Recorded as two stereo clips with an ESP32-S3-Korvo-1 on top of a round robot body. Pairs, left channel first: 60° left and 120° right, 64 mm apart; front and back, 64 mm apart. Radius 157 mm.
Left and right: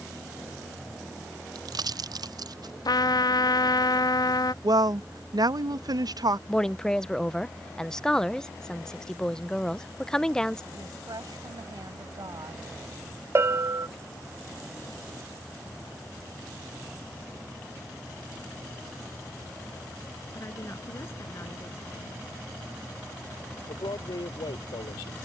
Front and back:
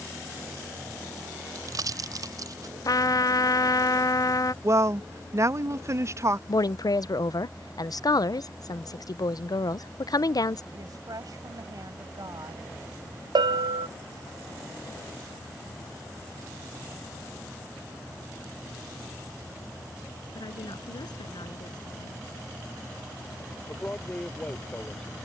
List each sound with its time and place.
1.6 s a pop: 145° right
2.9 s a trumpet: 35° left
4.6 s a woman speaking: 135° right
6.5 s a woman speaking: 20° right
10.7 s a woman speaking: 145° right
13.3 s a bell: 175° right
20.4 s a woman speaking: 10° left
23.7 s a man speaking: 70° left